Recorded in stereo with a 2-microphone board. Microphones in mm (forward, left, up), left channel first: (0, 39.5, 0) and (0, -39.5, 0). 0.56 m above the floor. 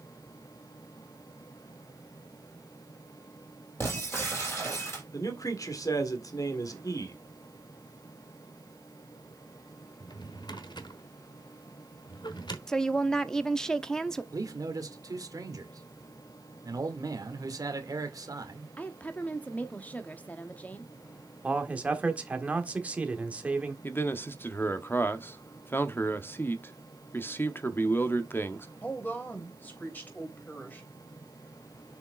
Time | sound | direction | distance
3.8 | breaking glass | 35° left (ahead or behind) | 4 m
5.1 | a man speaking | 50° left (ahead or behind) | 1.4 m
10.0 | a drawer | 65° left (ahead or behind) | 1.1 m
12.7 | a woman speaking | 10° left (ahead or behind) | 0.6 m
14.3 | a man speaking | 50° right (ahead or behind) | 1.7 m
18.8 | a woman speaking | 20° left (ahead or behind) | 0.8 m
21.4 | a man speaking | 15° right (ahead or behind) | 1.3 m
23.8 | a man speaking | 30° left (ahead or behind) | 0.8 m
28.8 | a woman speaking | 25° left (ahead or behind) | 3 m